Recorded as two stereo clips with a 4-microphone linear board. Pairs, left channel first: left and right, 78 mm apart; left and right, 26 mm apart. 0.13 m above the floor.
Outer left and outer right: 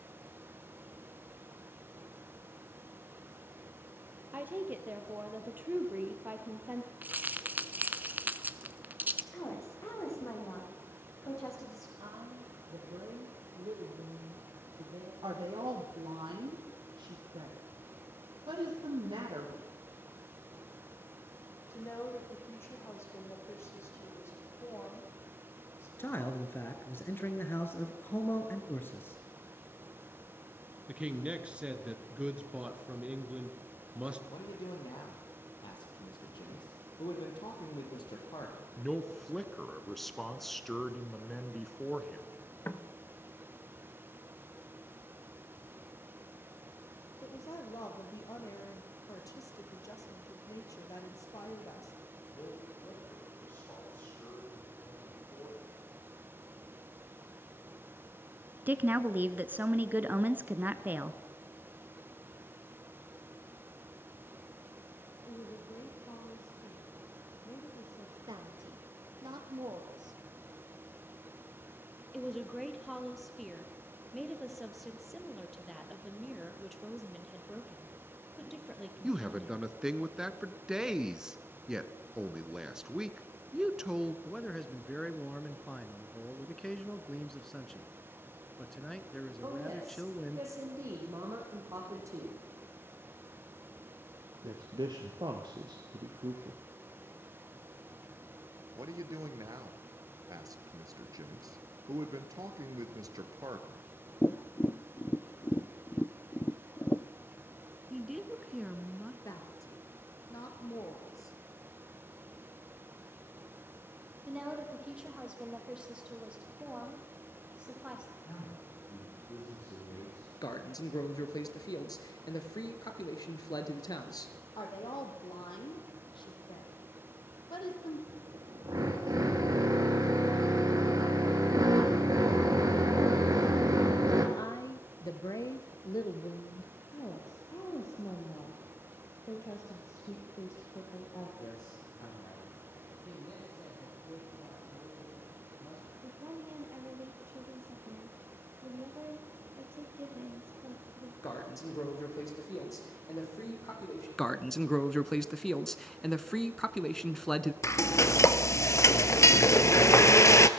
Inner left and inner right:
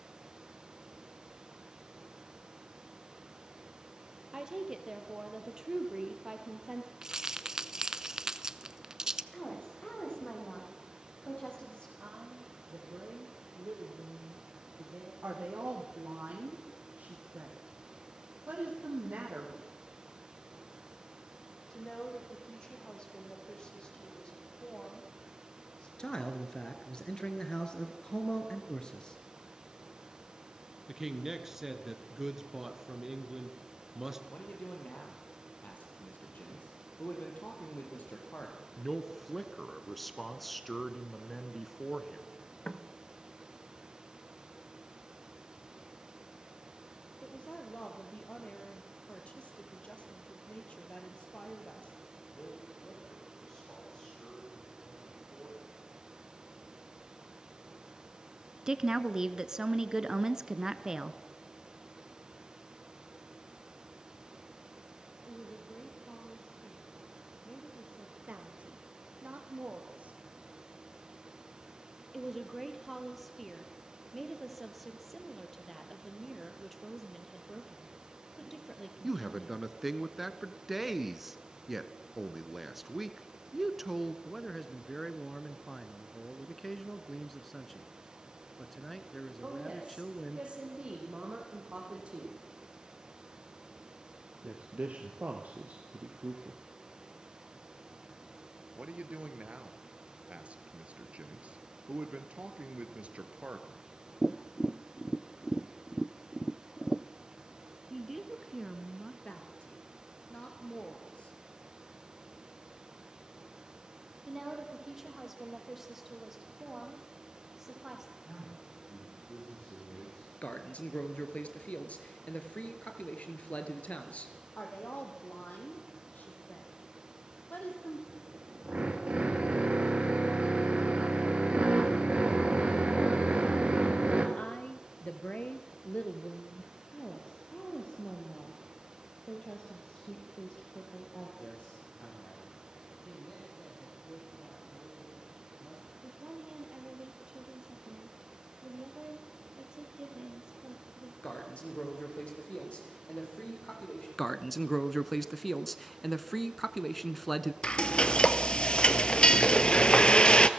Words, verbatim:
I take it, therefore, that the true breed, by consensus... Alice, Alice, my love. But just to describe... The brave little women, are they all blind? She said. What is the matter with them? To know that the future husband of her sister is informed. The child, in fact, was entering the house of Homo and Ursus. The king next said that goods bought from England must... What are you doing now? Asked Mister Jennings, who had been talking with Mister Carter. No flicker of response stirred in the men before him. It was our love of the unerring, artistic adjustment of nature that inspired us. No flicker of response stirred in the men before him. Dick now believed that so many good omens could not fail. It was a great father's fear, made it with profanity, not morals. It was a great hollow sphere, made of a substance similar to that of the mirror which Rosamond had broken, but differently compounded. You haven't done a thing with that for days. Yet, only last week, you told... The weather has been very warm and fine on the whole, with occasional gleams of sunshine. But tonight there is a oh, rather yes. chill wind. Yes, indeed, Mama and Papa too. The expedition promises to be fruitful. What are you doing now? Asked Mister Jennings, who had been talking with Mister Carter. He did look here, not vanity, not morals. To know that the future husband of her sister was deformed sufficed. Now that the business of eggs, gardens and groves replaced the fields, and the free population fled to the towns. Are they all blind? She said. What is the... I, the brave little woman, Alice, Alice, my love, protested the sweet-faced cripple Alice. Yes, Conrad. The king next said that goods bought from England must... With one hand I relate the children's sentiments, with the other I take dividends from the... Gardens and groves replaced the fields, and the free population... Gardens and groves replaced the fields, and the free population fled to...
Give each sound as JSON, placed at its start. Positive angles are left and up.
{"t": 4.3, "sound": "a woman speaking", "side_deg": -25, "distance_m": 2.5}
{"t": 7.0, "sound": "keys jangling", "side_deg": -25, "distance_m": 0.8}
{"t": 9.3, "sound": "a woman speaking", "side_deg": 40, "distance_m": 9.0}
{"t": 12.0, "sound": "a woman speaking", "side_deg": -70, "distance_m": 4.5}
{"t": 15.2, "sound": "a woman speaking", "side_deg": -75, "distance_m": 4.5}
{"t": 21.7, "sound": "a woman speaking", "side_deg": 30, "distance_m": 5.5}
{"t": 26.0, "sound": "a man speaking", "side_deg": 25, "distance_m": 2.5}
{"t": 30.9, "sound": "a man speaking", "side_deg": -15, "distance_m": 2.0}
{"t": 34.3, "sound": "a man speaking", "side_deg": 70, "distance_m": 4.0}
{"t": 38.8, "sound": "a man speaking", "side_deg": 0, "distance_m": 1.4}
{"t": 42.6, "sound": "knocking", "side_deg": 25, "distance_m": 1.3}
{"t": 47.2, "sound": "a woman speaking", "side_deg": 45, "distance_m": 3.5}
{"t": 52.3, "sound": "a man speaking", "side_deg": 30, "distance_m": 9.5}
{"t": 58.7, "sound": "a woman speaking", "side_deg": -25, "distance_m": 1.2}
{"t": 65.3, "sound": "a woman speaking", "side_deg": 45, "distance_m": 3.0}
{"t": 68.3, "sound": "a woman speaking", "side_deg": -60, "distance_m": 2.5}
{"t": 72.1, "sound": "a woman speaking", "side_deg": 0, "distance_m": 2.5}
{"t": 79.0, "sound": "a man speaking", "side_deg": -10, "distance_m": 1.1}
{"t": 84.2, "sound": "a man speaking", "side_deg": 5, "distance_m": 1.2}
{"t": 89.4, "sound": "a woman speaking", "side_deg": -40, "distance_m": 5.5}
{"t": 94.4, "sound": "a man speaking", "side_deg": -65, "distance_m": 2.0}
{"t": 98.8, "sound": "a man speaking", "side_deg": -50, "distance_m": 2.0}
{"t": 104.2, "sound": "tapping", "side_deg": 30, "distance_m": 0.6}
{"t": 107.9, "sound": "a woman speaking", "side_deg": -5, "distance_m": 1.5}
{"t": 109.2, "sound": "a woman speaking", "side_deg": 45, "distance_m": 2.5}
{"t": 114.3, "sound": "a woman speaking", "side_deg": -10, "distance_m": 5.0}
{"t": 118.2, "sound": "a man speaking", "side_deg": 35, "distance_m": 6.0}
{"t": 120.4, "sound": "a man speaking", "side_deg": 55, "distance_m": 2.5}
{"t": 124.6, "sound": "a woman speaking", "side_deg": 75, "distance_m": 5.0}
{"t": 128.1, "sound": "a drill", "side_deg": -50, "distance_m": 3.0}
{"t": 134.4, "sound": "a woman speaking", "side_deg": 50, "distance_m": 2.0}
{"t": 136.9, "sound": "a woman speaking", "side_deg": 40, "distance_m": 3.5}
{"t": 141.4, "sound": "a man speaking", "side_deg": 55, "distance_m": 4.0}
{"t": 142.9, "sound": "a man speaking", "side_deg": 15, "distance_m": 6.0}
{"t": 146.0, "sound": "a woman speaking", "side_deg": -30, "distance_m": 3.5}
{"t": 151.2, "sound": "a man speaking", "side_deg": 45, "distance_m": 7.0}
{"t": 154.2, "sound": "a man speaking", "side_deg": 5, "distance_m": 1.1}
{"t": 157.6, "sound": "frying", "side_deg": 40, "distance_m": 1.0}